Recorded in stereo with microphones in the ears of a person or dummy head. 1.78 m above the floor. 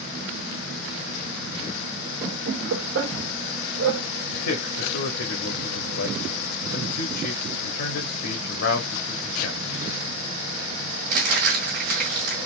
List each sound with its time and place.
2.2 s laughter: 45° right (ahead or behind), 0.9 m; by 4.0 s 75° right (ahead or behind), 1.2 m
4.3 s a man speaking: 60° left (ahead or behind), 0.8 m
11.1 s crumpling: 60° right (ahead or behind), 1.9 m